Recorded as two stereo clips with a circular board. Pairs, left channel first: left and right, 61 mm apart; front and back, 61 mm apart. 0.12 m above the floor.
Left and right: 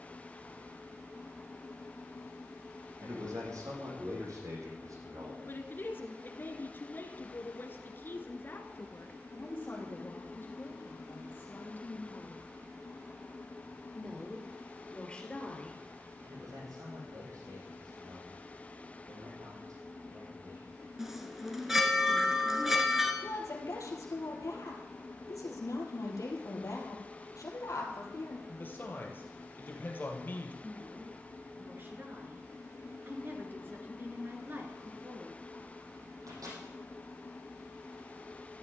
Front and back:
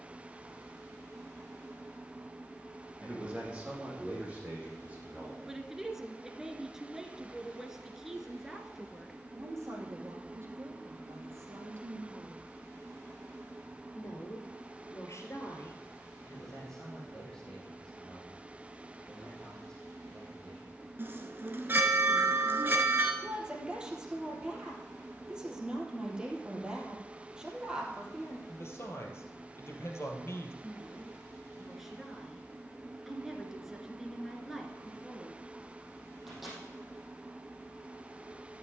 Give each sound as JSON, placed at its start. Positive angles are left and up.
{"t": 3.0, "sound": "a man speaking", "azimuth_deg": -110, "distance_m": 5.0}
{"t": 5.5, "sound": "a woman speaking", "azimuth_deg": 100, "distance_m": 1.3}
{"t": 9.3, "sound": "a woman speaking", "azimuth_deg": 140, "distance_m": 3.5}
{"t": 13.9, "sound": "a woman speaking", "azimuth_deg": 20, "distance_m": 2.5}
{"t": 16.2, "sound": "a man speaking", "azimuth_deg": -80, "distance_m": 4.0}
{"t": 21.0, "sound": "a chime", "azimuth_deg": -170, "distance_m": 1.2}
{"t": 23.2, "sound": "a woman speaking", "azimuth_deg": 105, "distance_m": 3.0}
{"t": 28.5, "sound": "a man speaking", "azimuth_deg": 40, "distance_m": 2.5}
{"t": 30.6, "sound": "a woman speaking", "azimuth_deg": -95, "distance_m": 2.0}
{"t": 36.3, "sound": "a microwave", "azimuth_deg": -95, "distance_m": 4.5}